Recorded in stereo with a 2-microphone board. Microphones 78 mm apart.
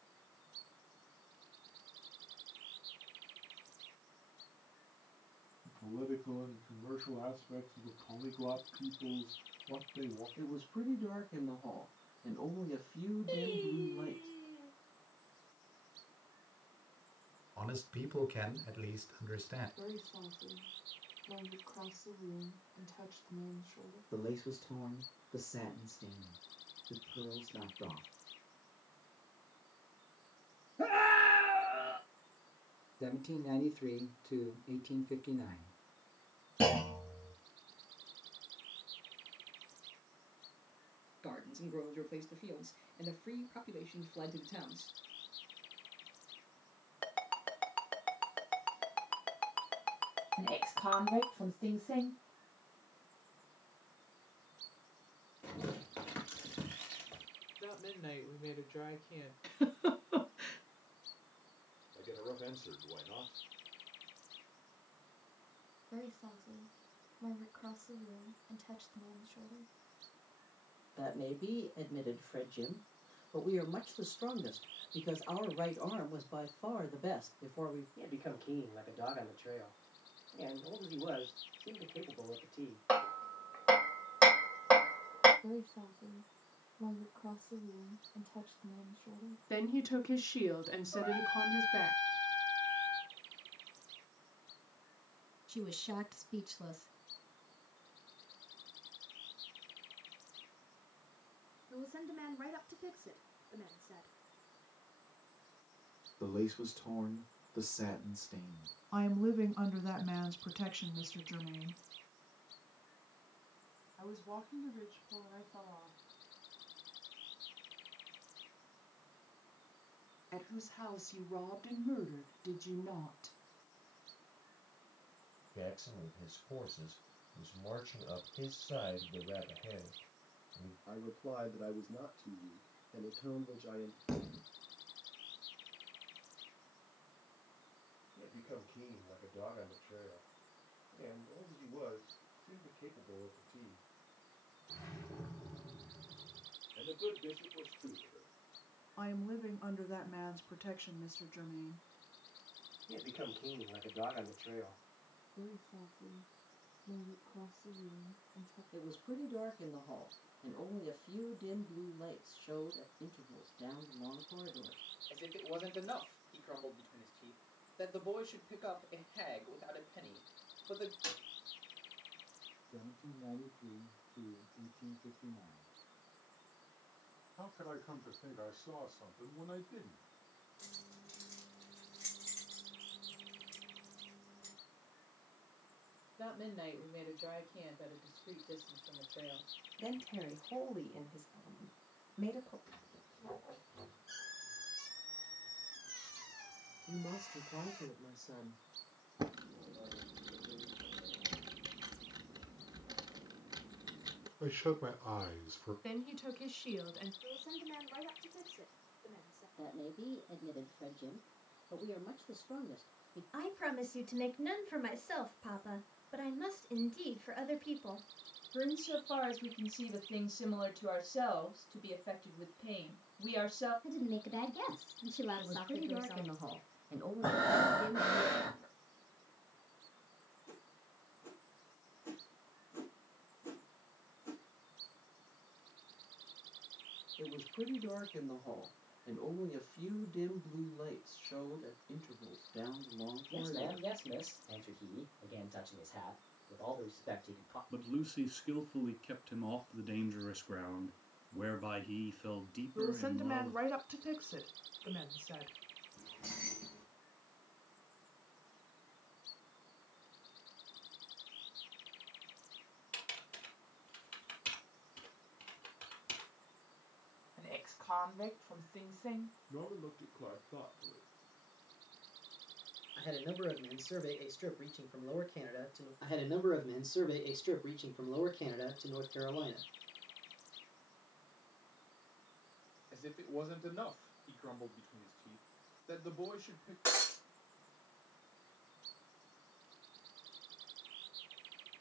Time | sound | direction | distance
5.7 | a man speaking | 25° left (ahead or behind) | 5 m
10.4 | a woman speaking | 30° left (ahead or behind) | 5 m
13.3 | singing | 55° left (ahead or behind) | 3.5 m
17.6 | a man speaking | 20° right (ahead or behind) | 1.9 m
19.8 | a woman speaking | 40° left (ahead or behind) | 5.5 m
24.1 | a man speaking | 45° left (ahead or behind) | 2 m
30.8 | a scream | 50° left (ahead or behind) | 7 m
33.0 | a man speaking | 45° left (ahead or behind) | 2.5 m
36.6 | a clunk | 20° left (ahead or behind) | 5 m
41.2 | a man speaking | 10° left (ahead or behind) | 3 m
47.0 | a ringtone | 15° left (ahead or behind) | 0.6 m
50.4 | a woman speaking | 20° left (ahead or behind) | 4 m
55.4 | tearing paper | 30° left (ahead or behind) | 3 m
57.6 | a woman speaking | 55° left (ahead or behind) | 2 m
59.4 | a giggle | 5° left (ahead or behind) | 1.3 m
62.0 | a man speaking | 55° left (ahead or behind) | 2 m
65.9 | a woman speaking | centre (ahead or behind) | 2 m
71.0 | a woman speaking | 30° left (ahead or behind) | 5.5 m
78.0 | a man speaking | 45° left (ahead or behind) | 5 m
82.9 | hammering | 15° left (ahead or behind) | 2.5 m
85.4 | a woman speaking | 20° left (ahead or behind) | 5.5 m
89.5 | a woman speaking | 45° left (ahead or behind) | 1.5 m
90.9 | a trumpet | 40° left (ahead or behind) | 3.5 m
95.5 | a woman speaking | 5° right (ahead or behind) | 1.3 m
101.7 | a woman speaking | 25° right (ahead or behind) | 1.6 m
106.2 | a man speaking | 30° left (ahead or behind) | 4 m
108.9 | a woman speaking | 5° right (ahead or behind) | 1.4 m
114.0 | a woman speaking | 45° left (ahead or behind) | 7 m
120.3 | a woman speaking | 40° left (ahead or behind) | 1.5 m
125.5 | a man speaking | 50° left (ahead or behind) | 2.5 m
130.9 | a man speaking | 20° left (ahead or behind) | 5.5 m
134.1 | a thud | 5° left (ahead or behind) | 0.6 m
138.2 | a man speaking | 55° left (ahead or behind) | 3 m
144.7 | a whoosh | 40° left (ahead or behind) | 2.0 m
146.8 | a man speaking | 45° left (ahead or behind) | 4.5 m
149.0 | a woman speaking | 30° left (ahead or behind) | 1.2 m
152.9 | a man speaking | 45° left (ahead or behind) | 6.5 m
155.4 | a woman speaking | 50° left (ahead or behind) | 5.5 m
158.7 | a woman speaking | 55° left (ahead or behind) | 4 m
165.1 | a man speaking | 55° left (ahead or behind) | 3 m
171.0 | a snare drum | 50° left (ahead or behind) | 4.5 m
172.7 | a man speaking | 40° left (ahead or behind) | 5.5 m
177.4 | a man speaking | 45° left (ahead or behind) | 6 m
180.6 | keys jangling | 25° left (ahead or behind) | 3.5 m
186.2 | a woman speaking | 50° left (ahead or behind) | 4.5 m
189.8 | a woman speaking | 30° left (ahead or behind) | 4.5 m
192.7 | a squeak | 35° left (ahead or behind) | 5 m
196.9 | a woman speaking | 40° left (ahead or behind) | 6.5 m
199.2 | typing on a keyboard | 60° right (ahead or behind) | 0.7 m
204.4 | a man speaking | 25° right (ahead or behind) | 1.4 m
205.8 | a woman speaking | centre (ahead or behind) | 1.1 m
207.2 | a woman speaking | 40° left (ahead or behind) | 6 m
209.6 | a woman speaking | 45° left (ahead or behind) | 3.5 m
213.3 | a woman speaking | 5° left (ahead or behind) | 2 m
218.5 | a woman speaking | 55° left (ahead or behind) | 3.5 m
223.8 | a woman speaking | 40° left (ahead or behind) | 1.8 m
225.4 | a woman speaking | 20° right (ahead or behind) | 1.1 m
227.2 | breathing | 45° left (ahead or behind) | 3 m
230.5 | a whoosh | 30° left (ahead or behind) | 2 m
237.2 | a woman speaking | 30° left (ahead or behind) | 5 m
243.3 | a man speaking | 45° left (ahead or behind) | 5 m
247.7 | a man speaking | 5° left (ahead or behind) | 2.5 m
252.8 | a woman speaking | 20° right (ahead or behind) | 1.1 m
256.0 | keys jangling | 25° left (ahead or behind) | 4.5 m
262.9 | typing on a keyboard | 20° left (ahead or behind) | 3 m
267.4 | a woman speaking | 30° left (ahead or behind) | 6.5 m
269.5 | a man speaking | 40° left (ahead or behind) | 1.4 m
273.0 | a man speaking | 40° left (ahead or behind) | 2 m
276.0 | a man speaking | 65° left (ahead or behind) | 2.5 m
282.9 | a man speaking | 40° left (ahead or behind) | 5 m
286.9 | breaking glass | 30° left (ahead or behind) | 2.5 m